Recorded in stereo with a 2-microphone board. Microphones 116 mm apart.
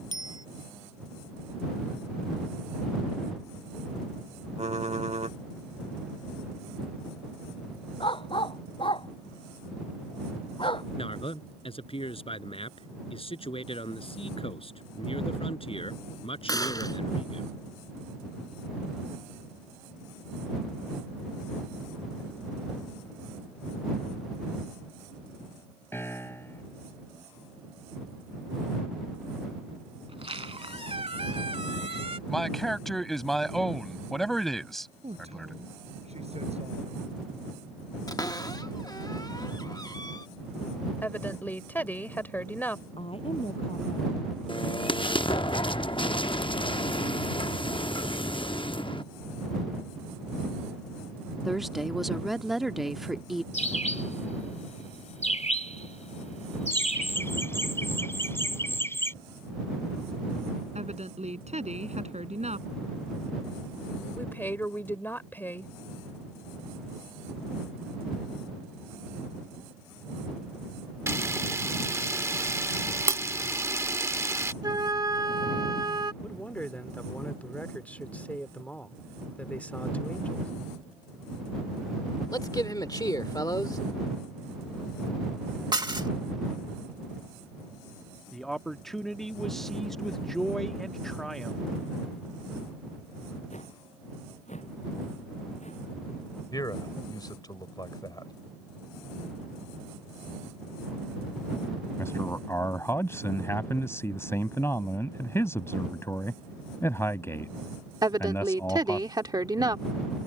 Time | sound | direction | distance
0.1 | a bicycle bell | 40° right (ahead or behind) | ?
4.6 | typing on a keyboard | 75° right (ahead or behind) | ?
8.0 | a dog barking | 50° left (ahead or behind) | ?
11.0 | a man speaking | 55° left (ahead or behind) | ?
16.5 | a gunshot | 30° left (ahead or behind) | ?
25.9 | a piano | 20° left (ahead or behind) | ?
30.1 | a squeak | 55° right (ahead or behind) | ?
32.3 | a man speaking | 5° left (ahead or behind) | ?
35.0 | a man speaking | 65° right (ahead or behind) | ?
38.1 | a cupboard door | 35° left (ahead or behind) | ?
41.0 | a woman speaking | 15° left (ahead or behind) | ?
43.0 | a woman speaking | 55° left (ahead or behind) | ?
44.5 | an explosion | 45° left (ahead or behind) | ?
51.5 | a woman speaking | centre (ahead or behind) | ?
53.5 | a bird | 75° left (ahead or behind) | ?
56.7 | laughter | 20° left (ahead or behind) | ?
60.8 | a woman speaking | 75° right (ahead or behind) | ?
64.2 | a woman speaking | 15° left (ahead or behind) | ?
71.1 | a camera shutter | 25° right (ahead or behind) | ?
74.6 | a flute | 35° right (ahead or behind) | ?
76.2 | a man speaking | 10° left (ahead or behind) | ?
82.3 | a man speaking | 35° left (ahead or behind) | ?
85.7 | dishes clattering | 40° right (ahead or behind) | ?
88.3 | a man speaking | centre (ahead or behind) | ?
93.5 | a whoosh | 85° left | ?
96.5 | a man speaking | 35° left (ahead or behind) | ?
102.0 | a man speaking | 20° left (ahead or behind) | ?
108.0 | a woman speaking | 35° right (ahead or behind) | ?